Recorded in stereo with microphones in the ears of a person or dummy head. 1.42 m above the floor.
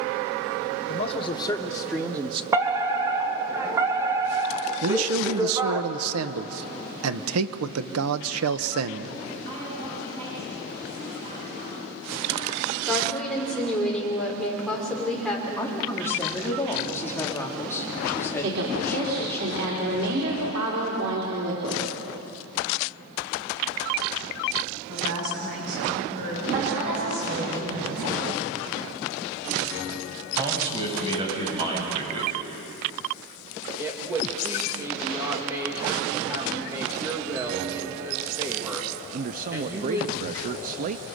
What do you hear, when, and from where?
0.9 s a man speaking: 40° left (ahead or behind), 1.2 m; by 2.4 s 30° right (ahead or behind), 0.9 m
2.5 s a fire alarm: 15° right (ahead or behind), 1.3 m
4.8 s a man speaking: 85° right, 1.0 m
9.4 s a woman speaking: 35° right (ahead or behind), 9 m
12.9 s a woman speaking: 5° left (ahead or behind), 5.5 m
15.6 s a woman speaking: 10° left (ahead or behind), 3 m
18.4 s a woman speaking: 70° right (ahead or behind), 4 m
24.9 s a woman speaking: 60° right (ahead or behind), 7.5 m
26.5 s a woman speaking: 65° right (ahead or behind), 8 m
30.3 s a man speaking: 35° right (ahead or behind), 7 m
33.8 s a woman speaking: 15° right (ahead or behind), 2 m
39.1 s a man speaking: 45° right (ahead or behind), 0.6 m